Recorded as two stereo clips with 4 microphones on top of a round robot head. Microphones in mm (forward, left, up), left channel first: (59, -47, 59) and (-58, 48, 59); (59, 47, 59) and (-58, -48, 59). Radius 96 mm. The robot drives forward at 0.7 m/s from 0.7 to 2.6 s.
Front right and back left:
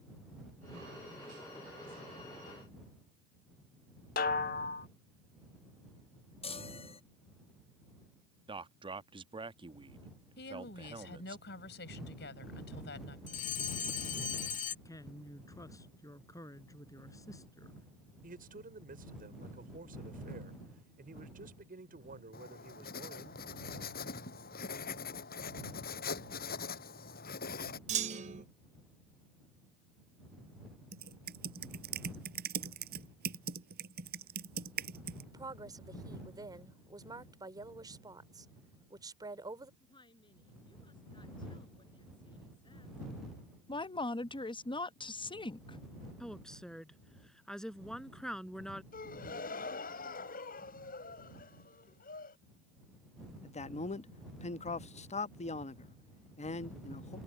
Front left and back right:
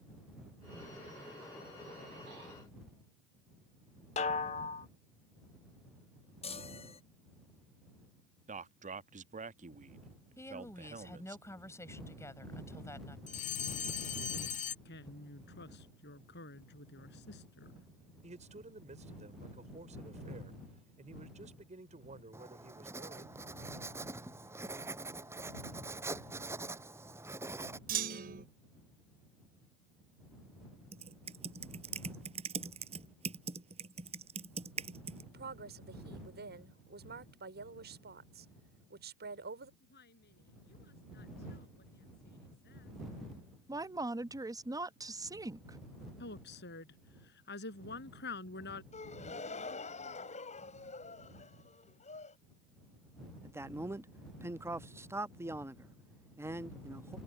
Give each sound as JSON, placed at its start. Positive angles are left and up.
{"t": 4.2, "sound": "a snare drum", "azimuth_deg": -10}
{"t": 6.4, "sound": "a chime", "azimuth_deg": 0}
{"t": 8.5, "sound": "a man speaking", "azimuth_deg": -165}
{"t": 10.4, "sound": "a woman speaking", "azimuth_deg": -35}
{"t": 13.3, "sound": "a fire alarm", "azimuth_deg": 0}
{"t": 14.8, "sound": "a woman speaking", "azimuth_deg": 30}
{"t": 18.2, "sound": "a man speaking", "azimuth_deg": 175}
{"t": 22.3, "sound": "writing", "azimuth_deg": -65}
{"t": 27.9, "sound": "a clunk", "azimuth_deg": -175}
{"t": 30.9, "sound": "typing on a keyboard", "azimuth_deg": 165}
{"t": 35.3, "sound": "a woman speaking", "azimuth_deg": -150}
{"t": 39.8, "sound": "a woman speaking", "azimuth_deg": 25}
{"t": 43.7, "sound": "a woman speaking", "azimuth_deg": -85}
{"t": 46.2, "sound": "a woman speaking", "azimuth_deg": 50}
{"t": 48.9, "sound": "a gasp", "azimuth_deg": -5}
{"t": 53.4, "sound": "a man speaking", "azimuth_deg": -70}